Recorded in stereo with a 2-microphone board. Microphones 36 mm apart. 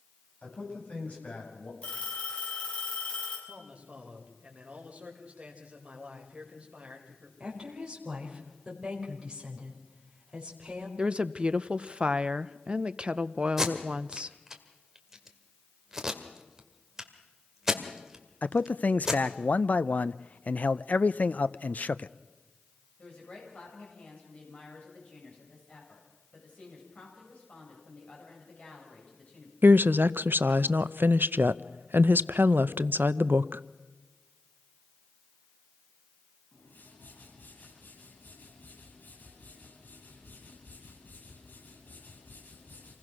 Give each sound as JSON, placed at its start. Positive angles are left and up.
{"t": 0.4, "sound": "a man speaking", "side_deg": 40, "distance_m": 8.0}
{"t": 1.8, "sound": "a phone ringing", "side_deg": 35, "distance_m": 7.5}
{"t": 3.5, "sound": "a man speaking", "side_deg": -35, "distance_m": 5.0}
{"t": 7.4, "sound": "a woman speaking", "side_deg": -20, "distance_m": 5.0}
{"t": 11.0, "sound": "a woman speaking", "side_deg": -30, "distance_m": 0.7}
{"t": 13.6, "sound": "tape being pulled", "side_deg": -15, "distance_m": 2.0}
{"t": 18.4, "sound": "a man speaking", "side_deg": 45, "distance_m": 0.6}
{"t": 23.0, "sound": "a woman speaking", "side_deg": 40, "distance_m": 7.0}
{"t": 29.6, "sound": "a woman speaking", "side_deg": -70, "distance_m": 0.5}
{"t": 36.5, "sound": "a whoosh", "side_deg": 65, "distance_m": 10.0}